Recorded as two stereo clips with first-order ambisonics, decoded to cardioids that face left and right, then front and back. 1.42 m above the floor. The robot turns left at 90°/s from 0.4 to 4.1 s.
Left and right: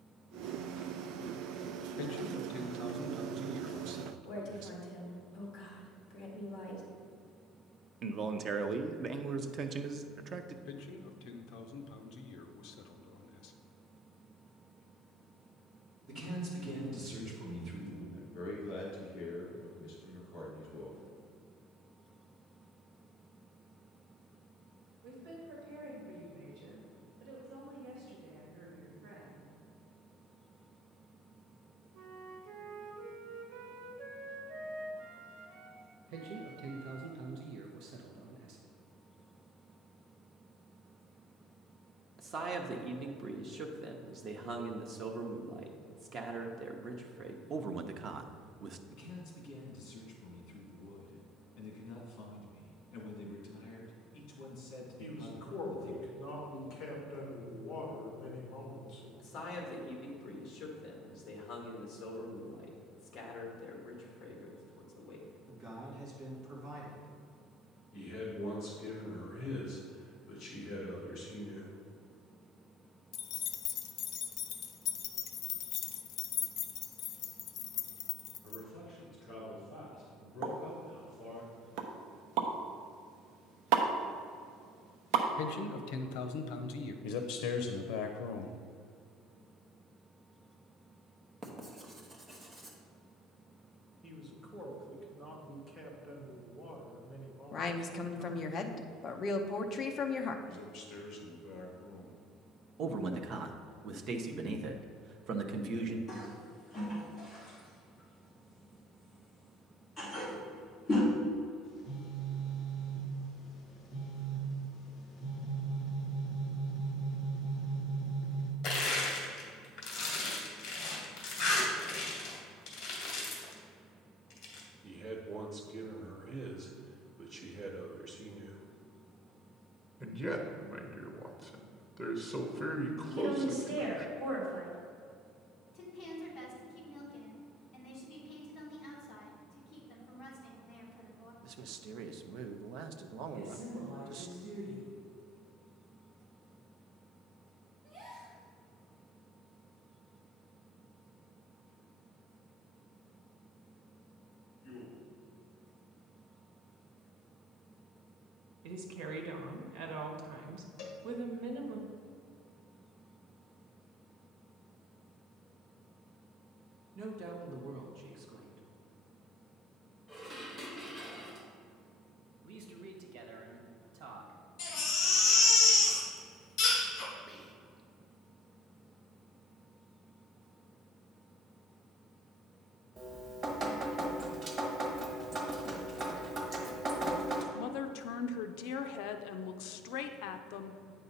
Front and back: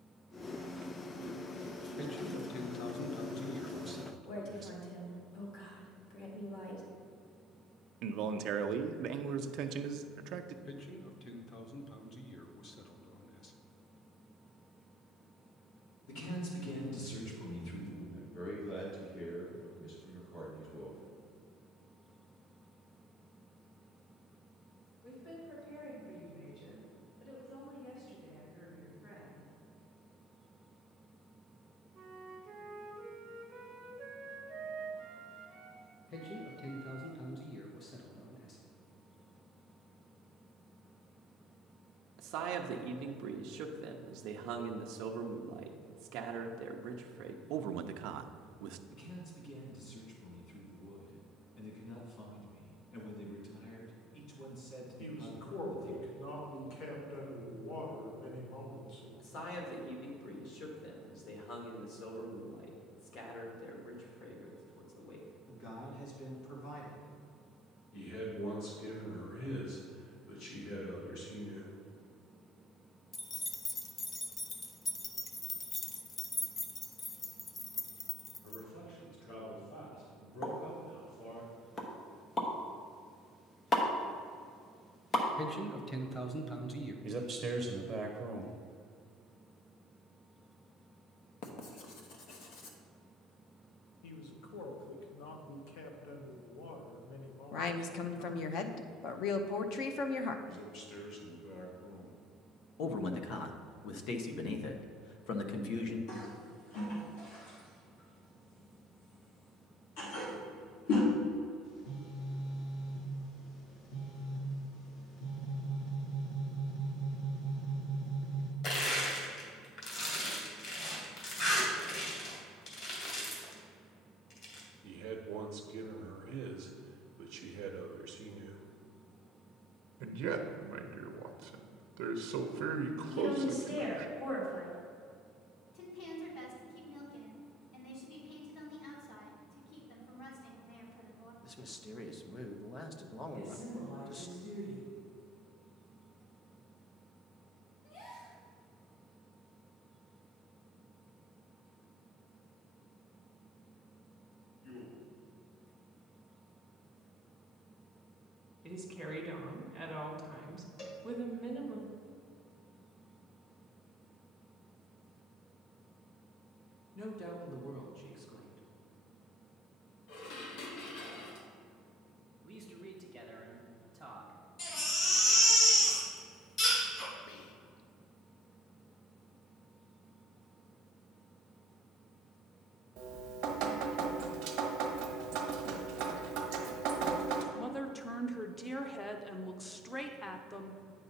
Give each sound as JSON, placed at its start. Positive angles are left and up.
{"t": 2.0, "sound": "a man speaking", "azimuth_deg": 90, "distance_m": 1.0}
{"t": 4.2, "sound": "a woman speaking", "azimuth_deg": 35, "distance_m": 2.0}
{"t": 8.0, "sound": "a man speaking", "azimuth_deg": -145, "distance_m": 0.5}
{"t": 10.7, "sound": "a man speaking", "azimuth_deg": 60, "distance_m": 0.8}
{"t": 16.1, "sound": "a man speaking", "azimuth_deg": -20, "distance_m": 3.0}
{"t": 18.1, "sound": "a man speaking", "azimuth_deg": 55, "distance_m": 3.0}
{"t": 25.0, "sound": "a woman speaking", "azimuth_deg": -60, "distance_m": 2.5}
{"t": 31.9, "sound": "a flute", "azimuth_deg": -110, "distance_m": 1.0}
{"t": 36.1, "sound": "a man speaking", "azimuth_deg": -60, "distance_m": 0.7}
{"t": 42.2, "sound": "a man speaking", "azimuth_deg": -145, "distance_m": 0.6}
{"t": 47.5, "sound": "a man speaking", "azimuth_deg": -150, "distance_m": 0.6}
{"t": 48.9, "sound": "a man speaking", "azimuth_deg": 50, "distance_m": 2.5}
{"t": 55.0, "sound": "a man speaking", "azimuth_deg": 35, "distance_m": 2.0}
{"t": 59.2, "sound": "a man speaking", "azimuth_deg": 35, "distance_m": 1.8}
{"t": 65.5, "sound": "a man speaking", "azimuth_deg": -30, "distance_m": 2.5}
{"t": 67.9, "sound": "a man speaking", "azimuth_deg": 30, "distance_m": 3.0}
{"t": 73.1, "sound": "keys jangling", "azimuth_deg": 60, "distance_m": 0.5}
{"t": 78.4, "sound": "a man speaking", "azimuth_deg": 15, "distance_m": 3.0}
{"t": 80.4, "sound": "a pop", "azimuth_deg": -70, "distance_m": 0.9}
{"t": 85.4, "sound": "a man speaking", "azimuth_deg": 80, "distance_m": 0.9}
{"t": 87.0, "sound": "a man speaking", "azimuth_deg": 100, "distance_m": 0.6}
{"t": 91.4, "sound": "writing", "azimuth_deg": -10, "distance_m": 0.9}
{"t": 94.0, "sound": "a man speaking", "azimuth_deg": 0, "distance_m": 1.2}
{"t": 97.5, "sound": "a woman speaking", "azimuth_deg": 30, "distance_m": 0.6}
{"t": 100.5, "sound": "a man speaking", "azimuth_deg": 45, "distance_m": 1.6}
{"t": 102.8, "sound": "a man speaking", "azimuth_deg": -35, "distance_m": 0.8}
{"t": 106.1, "sound": "a toilet flushing", "azimuth_deg": 5, "distance_m": 2.5}
{"t": 111.6, "sound": "a phone buzzing", "azimuth_deg": 30, "distance_m": 1.3}
{"t": 118.6, "sound": "crushing", "azimuth_deg": 45, "distance_m": 2.0}
{"t": 124.8, "sound": "a man speaking", "azimuth_deg": -155, "distance_m": 1.0}
{"t": 130.0, "sound": "a man speaking", "azimuth_deg": -170, "distance_m": 0.7}
{"t": 133.1, "sound": "a woman speaking", "azimuth_deg": -50, "distance_m": 3.0}
{"t": 135.7, "sound": "a woman speaking", "azimuth_deg": 20, "distance_m": 3.0}
{"t": 141.4, "sound": "a man speaking", "azimuth_deg": -70, "distance_m": 0.7}
{"t": 143.3, "sound": "a woman speaking", "azimuth_deg": -60, "distance_m": 2.5}
{"t": 147.8, "sound": "a gasp", "azimuth_deg": -20, "distance_m": 2.0}
{"t": 154.6, "sound": "a man speaking", "azimuth_deg": 30, "distance_m": 1.8}
{"t": 158.6, "sound": "a woman speaking", "azimuth_deg": -80, "distance_m": 1.5}
{"t": 160.8, "sound": "a cowbell", "azimuth_deg": 50, "distance_m": 1.4}
{"t": 166.9, "sound": "a woman speaking", "azimuth_deg": -50, "distance_m": 1.5}
{"t": 170.1, "sound": "dishes clattering", "azimuth_deg": -5, "distance_m": 1.0}
{"t": 172.4, "sound": "a man speaking", "azimuth_deg": -80, "distance_m": 1.7}
{"t": 174.6, "sound": "a baby crying", "azimuth_deg": 55, "distance_m": 2.5}
{"t": 177.3, "sound": "whispering", "azimuth_deg": -10, "distance_m": 0.6}
{"t": 183.0, "sound": "dripping", "azimuth_deg": -155, "distance_m": 1.2}
{"t": 187.5, "sound": "a woman speaking", "azimuth_deg": 80, "distance_m": 0.5}